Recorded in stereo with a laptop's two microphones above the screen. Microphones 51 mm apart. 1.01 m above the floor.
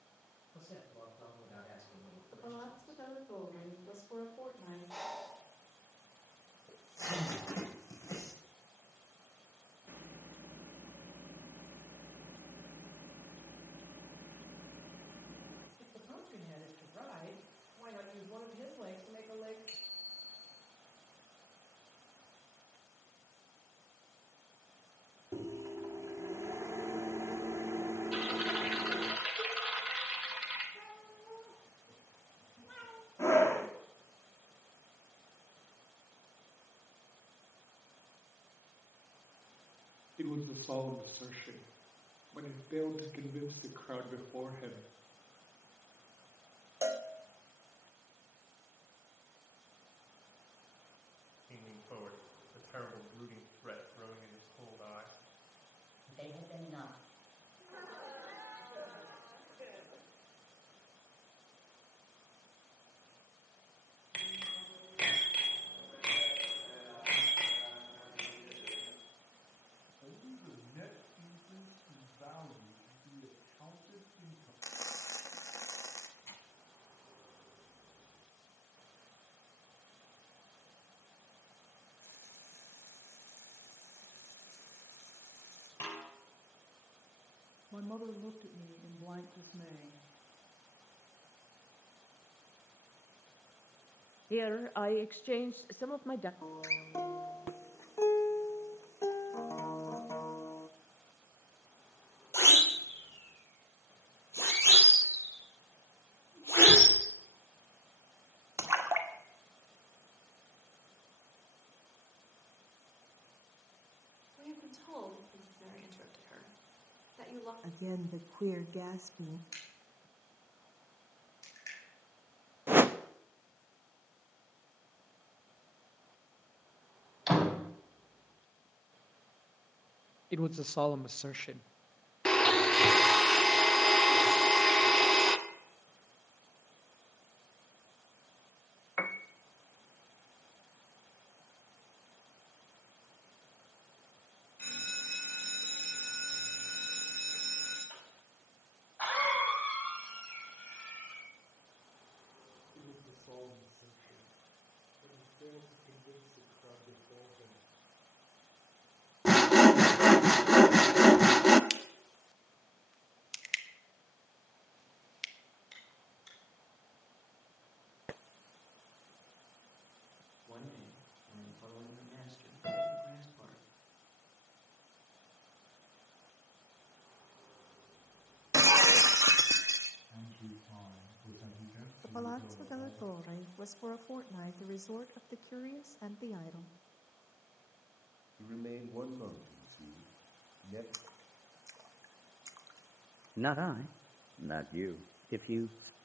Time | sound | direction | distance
0.5 | a man speaking | 60° left (ahead or behind) | 6 m
2.3 | a woman speaking | 60° left (ahead or behind) | 4 m
4.9 | breathing | 5° right (ahead or behind) | 1.3 m
6.7 | tape being pulled | 75° left (ahead or behind) | 6 m
9.8 | a hiss | 40° right (ahead or behind) | 1.2 m
15.8 | a man speaking | centre (ahead or behind) | 4.5 m
19.7 | a bicycle bell | 30° left (ahead or behind) | 7.5 m
25.3 | a microwave | 65° right (ahead or behind) | 1.4 m
28.1 | typing on a keyboard | 20° right (ahead or behind) | 4 m
30.8 | a cat meowing | 20° left (ahead or behind) | 5 m
33.2 | a scream | 60° left (ahead or behind) | 2.5 m
40.2 | a man speaking | 25° right (ahead or behind) | 1.8 m
46.8 | a cowbell | 60° right (ahead or behind) | 1.4 m
51.5 | a man speaking | 25° left (ahead or behind) | 5 m
56.1 | a man speaking | 10° left (ahead or behind) | 5.5 m
57.6 | laughter | 30° right (ahead or behind) | 3.5 m
64.1 | a bicycle bell | 20° left (ahead or behind) | 2.5 m
70.0 | a man speaking | 55° left (ahead or behind) | 6 m
74.6 | frying | 75° left (ahead or behind) | 1.5 m
76.2 | tearing paper | 50° left (ahead or behind) | 1.3 m
82.0 | a running tap | 45° left (ahead or behind) | 4 m
85.8 | a snare drum | 50° left (ahead or behind) | 7 m
87.7 | a woman speaking | 30° right (ahead or behind) | 1.2 m
94.3 | a woman speaking | 35° left (ahead or behind) | 0.7 m
96.4 | a guitar | 65° left (ahead or behind) | 0.8 m
102.3 | a siren | 55° left (ahead or behind) | 4 m
108.6 | a splash | 55° right (ahead or behind) | 1.5 m
114.4 | a woman speaking | 5° left (ahead or behind) | 4 m
117.6 | a woman speaking | 65° right (ahead or behind) | 0.8 m
119.5 | a crack | 85° left | 6.5 m
122.7 | a whoosh | 45° right (ahead or behind) | 0.6 m
127.3 | a door slam | 5° right (ahead or behind) | 5.5 m
130.3 | a man speaking | 15° left (ahead or behind) | 0.6 m
132.2 | a blender | 15° left (ahead or behind) | 1.2 m
139.0 | a piano | 25° left (ahead or behind) | 0.7 m
144.6 | a bell | 40° left (ahead or behind) | 3.5 m
147.9 | a cough | 25° left (ahead or behind) | 8.5 m
152.8 | a man speaking | 75° left (ahead or behind) | 3 m
159.2 | sawing | 5° left (ahead or behind) | 0.5 m
161.7 | a crack | centre (ahead or behind) | 1.3 m
165.7 | chewing | 5° left (ahead or behind) | 4 m
170.5 | a man speaking | 10° left (ahead or behind) | 4 m
172.6 | a piano | 75° left (ahead or behind) | 7.5 m
178.5 | breaking glass | 70° right (ahead or behind) | 0.8 m
180.1 | a man speaking | 25° left (ahead or behind) | 9 m
182.0 | a woman speaking | 75° left (ahead or behind) | 0.8 m
188.4 | a man speaking | 75° right (ahead or behind) | 1.8 m
190.9 | a splash | 85° right | 0.6 m
193.4 | a man speaking | 50° right (ahead or behind) | 0.6 m